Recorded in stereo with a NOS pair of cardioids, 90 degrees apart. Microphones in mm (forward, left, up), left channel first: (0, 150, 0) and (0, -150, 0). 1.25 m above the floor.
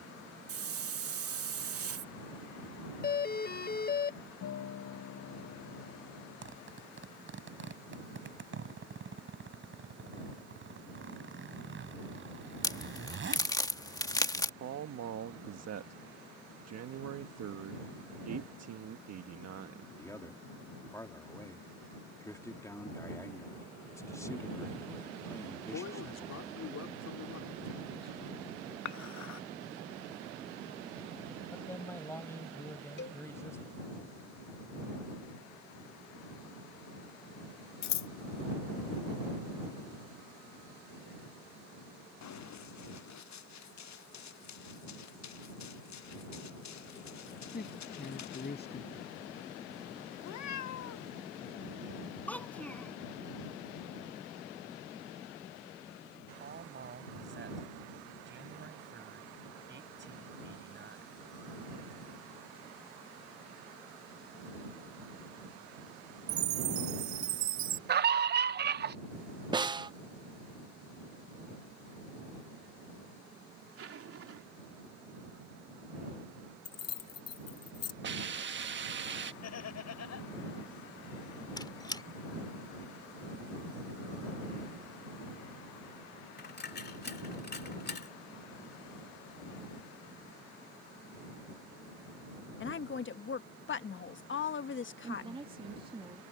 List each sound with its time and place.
0.5 s a hiss: 50° right
3.0 s a doorbell: 35° left
4.4 s a guitar: 65° left
6.4 s a zipper: 40° right
12.6 s a crack: 10° left
14.6 s a man speaking: 55° right
20.0 s a man speaking: 10° left
25.7 s a man speaking: 60° left
28.9 s dishes clattering: 65° left
31.5 s a man speaking: 10° left
33.0 s a cowbell: 40° left
37.8 s scissors: 70° left
42.2 s running footsteps: 65° left
47.5 s a man speaking: 35° left
50.2 s a cat meowing: 70° left
52.3 s a child speaking: 5° left
56.4 s a man speaking: 35° right
66.3 s a chime: 65° right
67.9 s a scream: 35° right
69.5 s a snare drum: 15° right
73.7 s a zipper: 50° right
76.7 s keys jangling: 55° left
78.0 s a hiss: 40° right
79.4 s laughter: 60° left
81.6 s a squeak: 15° left
86.4 s a dropped coin: 35° left
92.6 s a woman speaking: 40° left
95.0 s a woman speaking: 15° right